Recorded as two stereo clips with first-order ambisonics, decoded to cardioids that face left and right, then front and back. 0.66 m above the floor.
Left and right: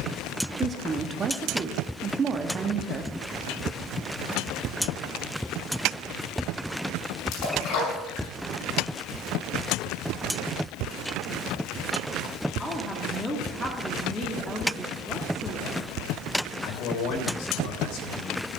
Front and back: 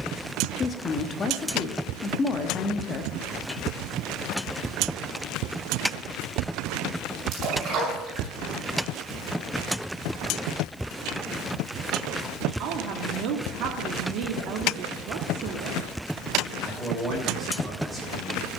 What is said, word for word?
She's coming twice a week, and more if I need her. I'll have no property made out of it whatsoever. I forewarned you, Mister Professor.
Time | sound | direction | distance
0.6 | a woman speaking | 40° right | 0.9 m
7.3 | a splash | 125° left | 5 m
12.6 | a woman speaking | 170° left | 1.2 m
16.6 | a man speaking | 90° left | 2.5 m